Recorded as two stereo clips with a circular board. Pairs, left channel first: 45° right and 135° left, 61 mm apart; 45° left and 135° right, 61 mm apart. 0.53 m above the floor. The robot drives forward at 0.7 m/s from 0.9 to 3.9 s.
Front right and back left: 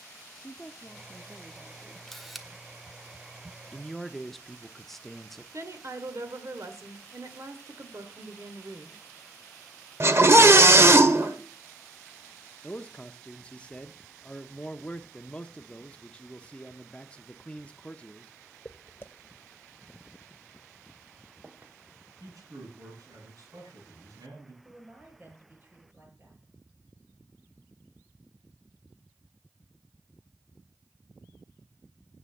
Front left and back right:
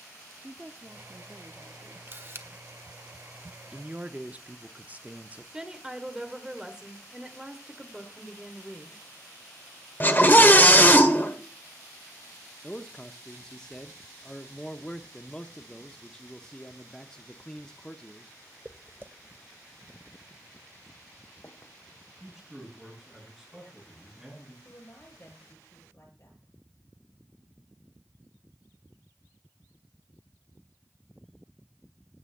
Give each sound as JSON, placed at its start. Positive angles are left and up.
{"t": 0.4, "sound": "a woman speaking", "azimuth_deg": -95, "distance_m": 0.7}
{"t": 2.1, "sound": "a camera shutter", "azimuth_deg": -125, "distance_m": 1.1}
{"t": 3.7, "sound": "a man speaking", "azimuth_deg": -95, "distance_m": 0.6}
{"t": 5.5, "sound": "a woman speaking", "azimuth_deg": 145, "distance_m": 1.7}
{"t": 10.0, "sound": "a scream", "azimuth_deg": 100, "distance_m": 1.5}
{"t": 12.6, "sound": "a man speaking", "azimuth_deg": -10, "distance_m": 0.7}
{"t": 18.6, "sound": "footsteps", "azimuth_deg": -95, "distance_m": 1.2}
{"t": 22.2, "sound": "a man speaking", "azimuth_deg": 140, "distance_m": 6.0}
{"t": 24.6, "sound": "a woman speaking", "azimuth_deg": 80, "distance_m": 8.0}